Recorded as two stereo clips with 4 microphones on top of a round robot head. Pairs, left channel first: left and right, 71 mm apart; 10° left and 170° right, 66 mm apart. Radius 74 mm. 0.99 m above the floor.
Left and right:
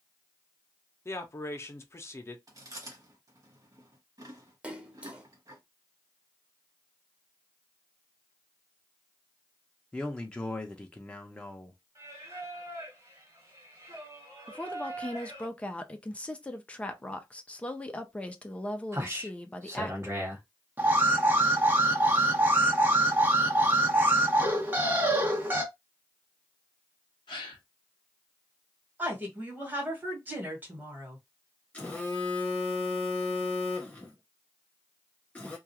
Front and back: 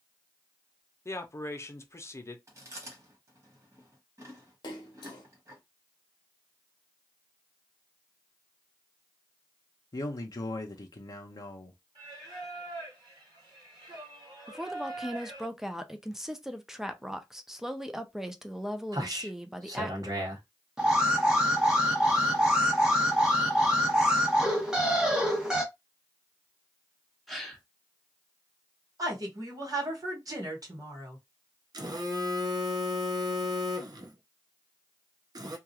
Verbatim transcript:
The operations proceeded. The only joy that he can now know. Before the volcanoes broke out, it consisted of trap rocks, slowly upraised to the level of Hush, the sea by the said act- Andrea. I think we will have her for dinner tomorrow.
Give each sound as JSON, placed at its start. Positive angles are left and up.
{"t": 1.1, "sound": "a man speaking", "azimuth_deg": 45, "distance_m": 0.8}
{"t": 2.5, "sound": "chewing", "azimuth_deg": -125, "distance_m": 1.3}
{"t": 4.6, "sound": "a splash", "azimuth_deg": -15, "distance_m": 0.7}
{"t": 9.9, "sound": "a man speaking", "azimuth_deg": 15, "distance_m": 0.6}
{"t": 11.9, "sound": "singing", "azimuth_deg": -145, "distance_m": 1.5}
{"t": 14.5, "sound": "a woman speaking", "azimuth_deg": 115, "distance_m": 0.6}
{"t": 18.9, "sound": "a man speaking", "azimuth_deg": -150, "distance_m": 1.5}
{"t": 20.8, "sound": "an alarm", "azimuth_deg": -105, "distance_m": 1.1}
{"t": 27.3, "sound": "a gasp", "azimuth_deg": 100, "distance_m": 0.6}
{"t": 29.0, "sound": "a woman speaking", "azimuth_deg": -155, "distance_m": 1.5}
{"t": 31.7, "sound": "a phone buzzing", "azimuth_deg": 165, "distance_m": 0.7}